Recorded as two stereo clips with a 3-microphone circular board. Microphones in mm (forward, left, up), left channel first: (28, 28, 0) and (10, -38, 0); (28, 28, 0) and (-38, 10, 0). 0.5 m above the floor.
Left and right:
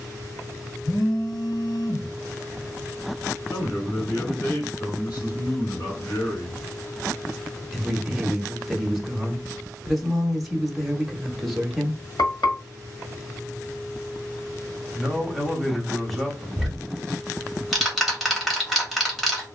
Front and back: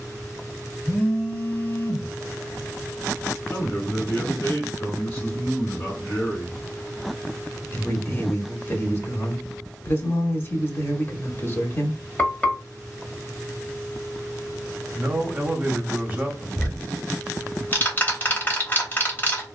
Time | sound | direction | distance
0.8 | a phone buzzing | 80° left | 0.9 m
3.5 | a man speaking | 55° left | 1.5 m
7.7 | a man speaking | 15° right | 0.9 m
12.2 | frying | 85° left | 1.1 m
14.9 | a man speaking | 165° left | 0.8 m
16.6 | ticking | 15° right | 1.1 m